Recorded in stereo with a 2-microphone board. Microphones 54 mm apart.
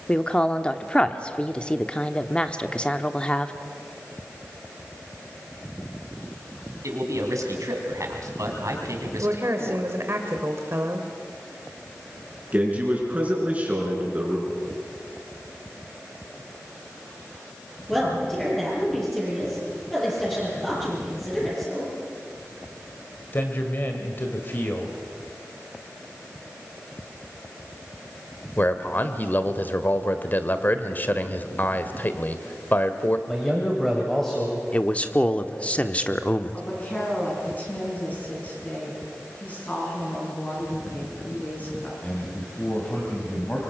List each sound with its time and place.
0.1 s a woman speaking: 20° left (ahead or behind), 0.9 m
6.8 s a man speaking: 75° right (ahead or behind), 3.5 m
9.2 s a woman speaking: 50° right (ahead or behind), 1.6 m
12.5 s a man speaking: 25° right (ahead or behind), 5.5 m
17.9 s a woman speaking: 15° left (ahead or behind), 9.5 m
23.3 s a man speaking: 35° left (ahead or behind), 1.9 m
28.6 s a man speaking: 35° left (ahead or behind), 1.4 m
33.3 s a man speaking: 5° left (ahead or behind), 2.5 m
34.7 s a man speaking: 25° left (ahead or behind), 1.0 m
36.5 s a woman speaking: 30° left (ahead or behind), 6.5 m
42.0 s a man speaking: 25° left (ahead or behind), 3.5 m